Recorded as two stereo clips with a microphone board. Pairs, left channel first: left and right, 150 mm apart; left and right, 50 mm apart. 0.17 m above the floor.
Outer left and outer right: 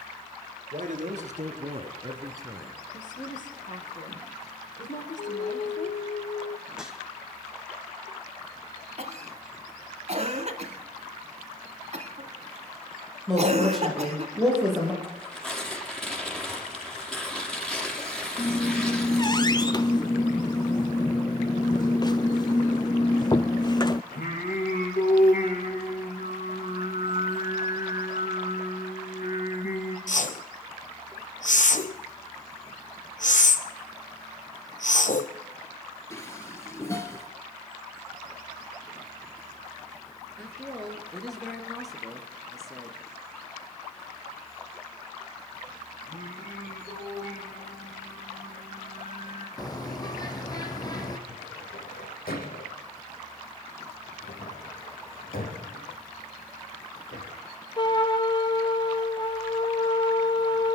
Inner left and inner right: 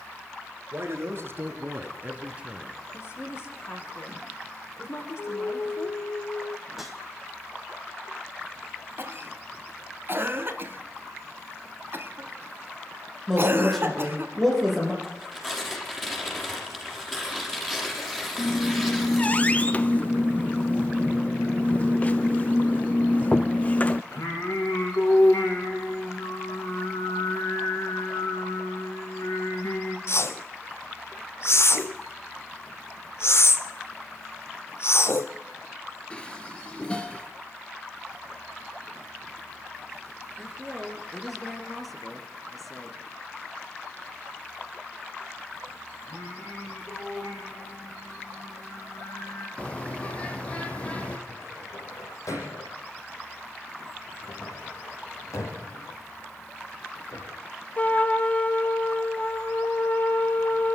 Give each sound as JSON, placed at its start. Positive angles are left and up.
{"t": 0.7, "sound": "a man speaking", "side_deg": -55, "distance_m": 2.5}
{"t": 2.9, "sound": "a woman speaking", "side_deg": 60, "distance_m": 5.5}
{"t": 5.2, "sound": "a flute", "side_deg": 60, "distance_m": 1.4}
{"t": 6.7, "sound": "a whoosh", "side_deg": -5, "distance_m": 2.5}
{"t": 9.0, "sound": "a cough", "side_deg": -45, "distance_m": 1.4}
{"t": 13.3, "sound": "a woman speaking", "side_deg": 0, "distance_m": 7.5}
{"t": 15.0, "sound": "tearing paper", "side_deg": 5, "distance_m": 4.0}
{"t": 18.4, "sound": "a squeak", "side_deg": 30, "distance_m": 0.7}
{"t": 24.1, "sound": "singing", "side_deg": 75, "distance_m": 6.5}
{"t": 30.1, "sound": "a whoosh", "side_deg": 60, "distance_m": 1.1}
{"t": 36.1, "sound": "dishes clattering", "side_deg": 20, "distance_m": 2.0}
{"t": 40.4, "sound": "a woman speaking", "side_deg": 0, "distance_m": 2.5}
{"t": 46.1, "sound": "singing", "side_deg": 70, "distance_m": 6.0}
{"t": 49.6, "sound": "a bird", "side_deg": 25, "distance_m": 2.5}
{"t": 51.3, "sound": "a cupboard door", "side_deg": 80, "distance_m": 7.5}
{"t": 57.8, "sound": "a trumpet", "side_deg": 30, "distance_m": 1.1}